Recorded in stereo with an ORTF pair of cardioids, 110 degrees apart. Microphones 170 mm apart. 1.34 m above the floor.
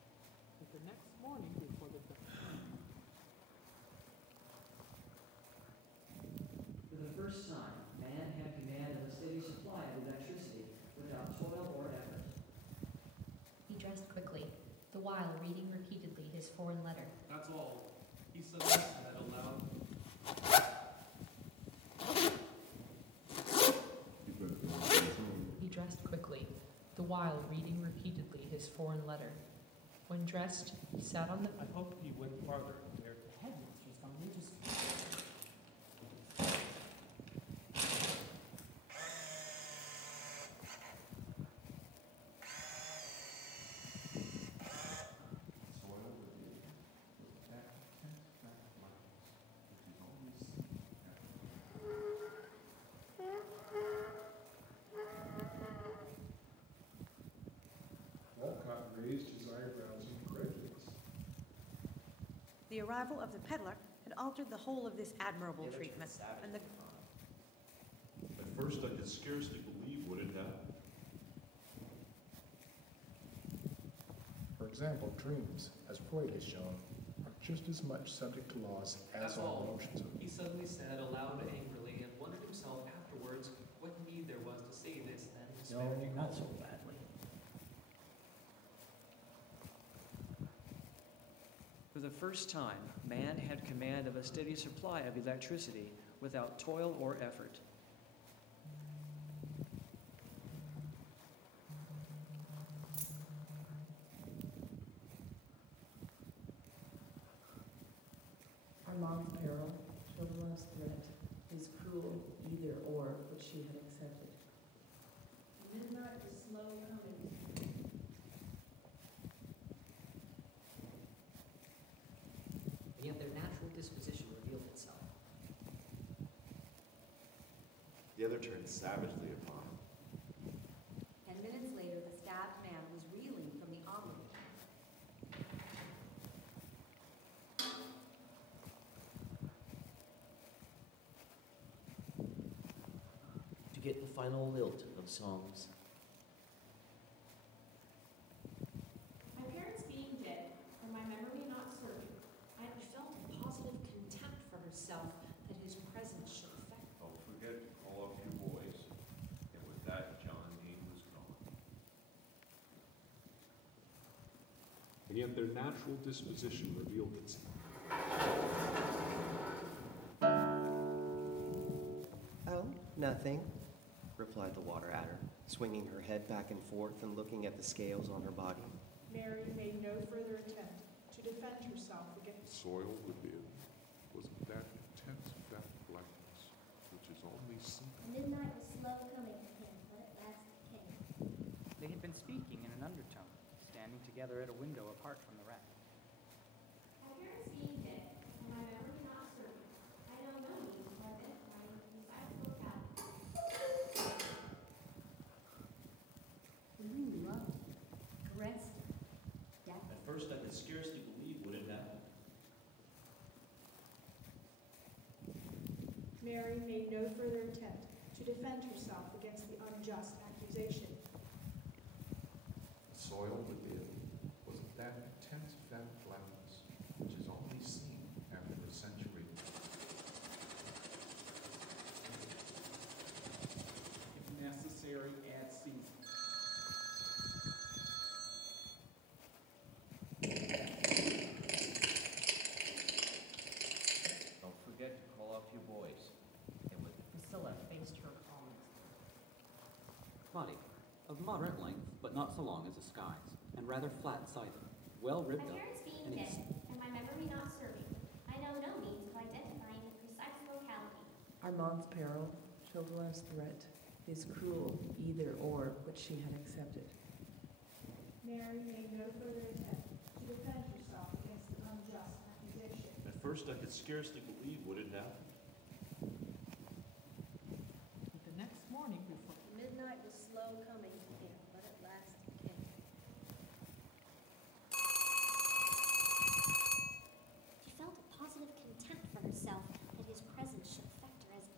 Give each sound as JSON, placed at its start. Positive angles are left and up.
{"t": 0.6, "sound": "a woman speaking", "azimuth_deg": 40, "distance_m": 0.6}
{"t": 2.2, "sound": "a gasp", "azimuth_deg": -65, "distance_m": 3.0}
{"t": 6.9, "sound": "a man speaking", "azimuth_deg": -60, "distance_m": 3.5}
{"t": 13.7, "sound": "a woman speaking", "azimuth_deg": -50, "distance_m": 1.6}
{"t": 17.3, "sound": "a man speaking", "azimuth_deg": -60, "distance_m": 2.5}
{"t": 18.6, "sound": "a zipper", "azimuth_deg": 35, "distance_m": 0.6}
{"t": 24.3, "sound": "a man speaking", "azimuth_deg": -45, "distance_m": 1.6}
{"t": 25.6, "sound": "a woman speaking", "azimuth_deg": -30, "distance_m": 1.0}
{"t": 31.6, "sound": "a man speaking", "azimuth_deg": 45, "distance_m": 0.9}
{"t": 33.3, "sound": "a woman speaking", "azimuth_deg": -45, "distance_m": 1.4}
{"t": 34.6, "sound": "crumpling", "azimuth_deg": -40, "distance_m": 1.4}
{"t": 38.9, "sound": "a camera shutter", "azimuth_deg": -65, "distance_m": 0.9}
{"t": 45.6, "sound": "a man speaking", "azimuth_deg": -45, "distance_m": 1.4}
{"t": 51.5, "sound": "a squeak", "azimuth_deg": 5, "distance_m": 0.6}
{"t": 58.4, "sound": "a man speaking", "azimuth_deg": -70, "distance_m": 1.1}
{"t": 62.7, "sound": "a woman speaking", "azimuth_deg": 0, "distance_m": 0.5}
{"t": 65.6, "sound": "a man speaking", "azimuth_deg": -55, "distance_m": 1.7}
{"t": 68.4, "sound": "a man speaking", "azimuth_deg": -60, "distance_m": 1.6}
{"t": 74.6, "sound": "a man speaking", "azimuth_deg": -25, "distance_m": 1.0}
{"t": 79.2, "sound": "a man speaking", "azimuth_deg": -60, "distance_m": 2.5}
{"t": 85.7, "sound": "a man speaking", "azimuth_deg": -55, "distance_m": 0.8}
{"t": 92.0, "sound": "a man speaking", "azimuth_deg": 65, "distance_m": 0.6}
{"t": 98.4, "sound": "a phone buzzing", "azimuth_deg": -10, "distance_m": 0.8}
{"t": 102.9, "sound": "a dropped coin", "azimuth_deg": -60, "distance_m": 2.5}
{"t": 108.8, "sound": "a woman speaking", "azimuth_deg": -65, "distance_m": 2.0}
{"t": 115.6, "sound": "a woman speaking", "azimuth_deg": -70, "distance_m": 3.5}
{"t": 117.6, "sound": "hammering", "azimuth_deg": -50, "distance_m": 1.7}
{"t": 123.0, "sound": "a man speaking", "azimuth_deg": -65, "distance_m": 1.6}
{"t": 128.2, "sound": "a man speaking", "azimuth_deg": -55, "distance_m": 1.2}
{"t": 131.3, "sound": "a woman speaking", "azimuth_deg": -65, "distance_m": 1.4}
{"t": 134.3, "sound": "a cupboard door", "azimuth_deg": -65, "distance_m": 3.0}
{"t": 137.6, "sound": "a snare drum", "azimuth_deg": -60, "distance_m": 3.0}
{"t": 143.7, "sound": "a man speaking", "azimuth_deg": 50, "distance_m": 0.8}
{"t": 149.4, "sound": "a woman speaking", "azimuth_deg": -60, "distance_m": 3.0}
{"t": 152.8, "sound": "a woman speaking", "azimuth_deg": -70, "distance_m": 2.5}
{"t": 157.0, "sound": "a man speaking", "azimuth_deg": -65, "distance_m": 2.5}
{"t": 165.1, "sound": "a man speaking", "azimuth_deg": 50, "distance_m": 0.7}
{"t": 167.4, "sound": "a sliding door", "azimuth_deg": -10, "distance_m": 0.7}
{"t": 170.2, "sound": "a guitar", "azimuth_deg": -65, "distance_m": 1.3}
{"t": 172.5, "sound": "a man speaking", "azimuth_deg": -45, "distance_m": 0.6}
{"t": 179.1, "sound": "a woman speaking", "azimuth_deg": -65, "distance_m": 1.9}
{"t": 182.4, "sound": "a man speaking", "azimuth_deg": 60, "distance_m": 0.7}
{"t": 188.0, "sound": "a woman speaking", "azimuth_deg": -55, "distance_m": 2.5}
{"t": 191.8, "sound": "a man speaking", "azimuth_deg": -10, "distance_m": 0.5}
{"t": 197.0, "sound": "a woman speaking", "azimuth_deg": -65, "distance_m": 3.5}
{"t": 203.0, "sound": "a chime", "azimuth_deg": -55, "distance_m": 3.0}
{"t": 206.8, "sound": "a woman speaking", "azimuth_deg": -65, "distance_m": 1.0}
{"t": 209.9, "sound": "a man speaking", "azimuth_deg": -60, "distance_m": 3.5}
{"t": 216.2, "sound": "a woman speaking", "azimuth_deg": -55, "distance_m": 2.5}
{"t": 222.9, "sound": "a man speaking", "azimuth_deg": -65, "distance_m": 2.0}
{"t": 229.3, "sound": "typing on a keyboard", "azimuth_deg": -60, "distance_m": 1.9}
{"t": 234.2, "sound": "a woman speaking", "azimuth_deg": -55, "distance_m": 2.5}
{"t": 236.0, "sound": "a phone ringing", "azimuth_deg": -65, "distance_m": 0.5}
{"t": 240.2, "sound": "crushing", "azimuth_deg": -65, "distance_m": 1.2}
{"t": 244.4, "sound": "a man speaking", "azimuth_deg": -35, "distance_m": 1.1}
{"t": 247.1, "sound": "a woman speaking", "azimuth_deg": -45, "distance_m": 1.3}
{"t": 250.3, "sound": "a man speaking", "azimuth_deg": -30, "distance_m": 0.7}
{"t": 255.4, "sound": "a woman speaking", "azimuth_deg": -65, "distance_m": 3.0}
{"t": 261.4, "sound": "a woman speaking", "azimuth_deg": -70, "distance_m": 0.7}
{"t": 268.2, "sound": "a woman speaking", "azimuth_deg": -60, "distance_m": 3.0}
{"t": 273.1, "sound": "a man speaking", "azimuth_deg": -55, "distance_m": 1.1}
{"t": 278.1, "sound": "a woman speaking", "azimuth_deg": 60, "distance_m": 1.1}
{"t": 279.4, "sound": "a woman speaking", "azimuth_deg": -60, "distance_m": 1.2}
{"t": 284.7, "sound": "a phone ringing", "azimuth_deg": 5, "distance_m": 0.6}
{"t": 287.6, "sound": "a woman speaking", "azimuth_deg": -40, "distance_m": 0.9}